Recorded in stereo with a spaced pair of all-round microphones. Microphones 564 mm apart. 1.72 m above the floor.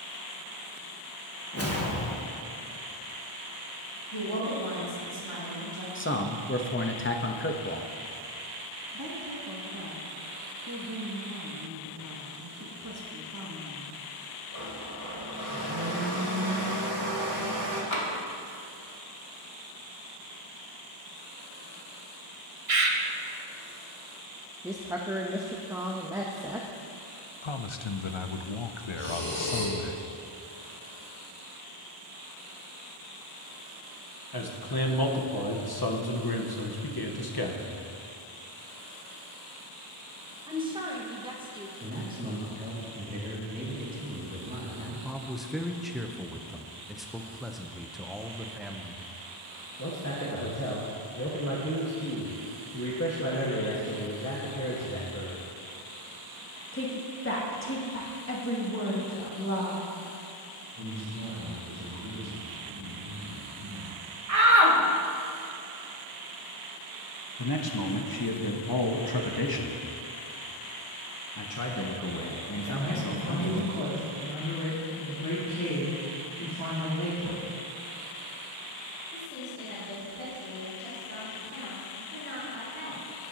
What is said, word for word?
Some were for an attack on Kirkwall. Miss Tucker and Mister Strong and that set. Promised him that I would walk there on Sunday. As the clan multiplied, the sons and grandsons began to scatter. I'm sorry we vexed you. The next month, they heard maybe a team with mine. Bob was very cheerful with them and spoke pleasantly to all the family. Once back at the hotel, I opened my Google's feed. You refreshed my memory yesterday with that appearance to that bird. Take it back, take back every word of that love. The next moment, she appeared all trepidation. I tried to look away and found myself under the cliff and under a great cave to find my way to it.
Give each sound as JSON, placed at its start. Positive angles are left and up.
{"t": 1.5, "sound": "a whoosh", "side_deg": 25, "distance_m": 1.2}
{"t": 4.1, "sound": "a woman speaking", "side_deg": 45, "distance_m": 3.0}
{"t": 6.0, "sound": "a man speaking", "side_deg": 20, "distance_m": 0.7}
{"t": 8.9, "sound": "a woman speaking", "side_deg": -35, "distance_m": 2.0}
{"t": 14.5, "sound": "a blender", "side_deg": -35, "distance_m": 2.0}
{"t": 17.9, "sound": "tapping", "side_deg": 55, "distance_m": 1.8}
{"t": 22.7, "sound": "a bird", "side_deg": -75, "distance_m": 0.9}
{"t": 24.6, "sound": "a woman speaking", "side_deg": -5, "distance_m": 0.7}
{"t": 27.4, "sound": "a man speaking", "side_deg": 55, "distance_m": 0.6}
{"t": 29.0, "sound": "breathing", "side_deg": -35, "distance_m": 2.5}
{"t": 34.3, "sound": "a man speaking", "side_deg": 40, "distance_m": 1.1}
{"t": 40.5, "sound": "a woman speaking", "side_deg": -10, "distance_m": 1.4}
{"t": 41.8, "sound": "a man speaking", "side_deg": -15, "distance_m": 2.0}
{"t": 45.0, "sound": "a man speaking", "side_deg": 0, "distance_m": 0.6}
{"t": 49.8, "sound": "a man speaking", "side_deg": 25, "distance_m": 1.4}
{"t": 56.7, "sound": "a woman speaking", "side_deg": 20, "distance_m": 1.8}
{"t": 60.8, "sound": "a man speaking", "side_deg": -35, "distance_m": 3.0}
{"t": 64.3, "sound": "a shout", "side_deg": -80, "distance_m": 1.3}
{"t": 67.4, "sound": "a man speaking", "side_deg": 40, "distance_m": 0.9}
{"t": 71.3, "sound": "a man speaking", "side_deg": 30, "distance_m": 0.9}
{"t": 72.7, "sound": "a man speaking", "side_deg": 45, "distance_m": 3.0}
{"t": 79.1, "sound": "a woman speaking", "side_deg": 25, "distance_m": 3.0}